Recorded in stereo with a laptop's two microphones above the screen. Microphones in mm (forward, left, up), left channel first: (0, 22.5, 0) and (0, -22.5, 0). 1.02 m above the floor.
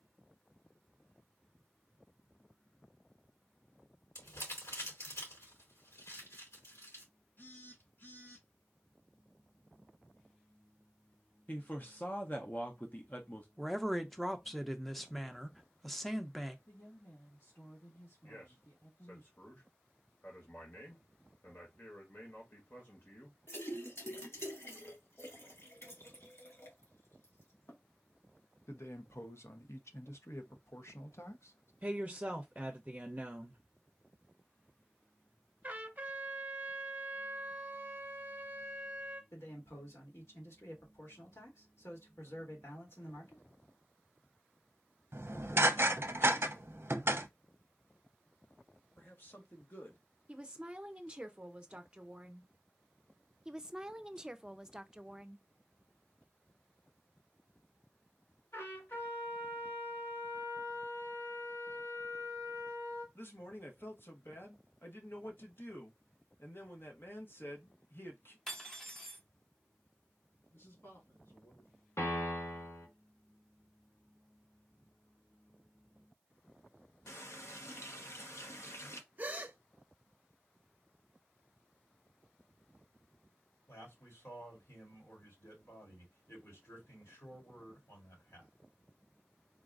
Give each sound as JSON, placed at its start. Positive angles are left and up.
{"t": 4.2, "sound": "crumpling", "side_deg": 80, "distance_m": 3.0}
{"t": 7.4, "sound": "a phone buzzing", "side_deg": 50, "distance_m": 2.0}
{"t": 11.5, "sound": "a man speaking", "side_deg": 40, "distance_m": 0.7}
{"t": 13.6, "sound": "a man speaking", "side_deg": 5, "distance_m": 0.6}
{"t": 16.7, "sound": "a woman speaking", "side_deg": 60, "distance_m": 1.6}
{"t": 18.2, "sound": "a man speaking", "side_deg": 55, "distance_m": 1.3}
{"t": 23.5, "sound": "a splash", "side_deg": 70, "distance_m": 1.4}
{"t": 28.7, "sound": "a man speaking", "side_deg": 80, "distance_m": 0.8}
{"t": 31.8, "sound": "a woman speaking", "side_deg": -30, "distance_m": 0.6}
{"t": 35.6, "sound": "a trumpet", "side_deg": -40, "distance_m": 0.7}
{"t": 39.3, "sound": "a man speaking", "side_deg": 75, "distance_m": 2.5}
{"t": 45.1, "sound": "dishes clattering", "side_deg": -60, "distance_m": 0.6}
{"t": 49.0, "sound": "a man speaking", "side_deg": 50, "distance_m": 1.4}
{"t": 50.3, "sound": "a woman speaking", "side_deg": -20, "distance_m": 0.6}
{"t": 53.5, "sound": "a woman speaking", "side_deg": -15, "distance_m": 0.5}
{"t": 58.5, "sound": "a trumpet", "side_deg": 70, "distance_m": 2.0}
{"t": 63.1, "sound": "a man speaking", "side_deg": 55, "distance_m": 1.2}
{"t": 68.5, "sound": "cutlery clinking", "side_deg": 10, "distance_m": 0.7}
{"t": 70.5, "sound": "a man speaking", "side_deg": 65, "distance_m": 2.5}
{"t": 72.0, "sound": "a piano", "side_deg": 80, "distance_m": 1.8}
{"t": 77.1, "sound": "a running tap", "side_deg": 80, "distance_m": 0.9}
{"t": 79.2, "sound": "a gasp", "side_deg": -40, "distance_m": 0.6}
{"t": 83.7, "sound": "a man speaking", "side_deg": 80, "distance_m": 3.0}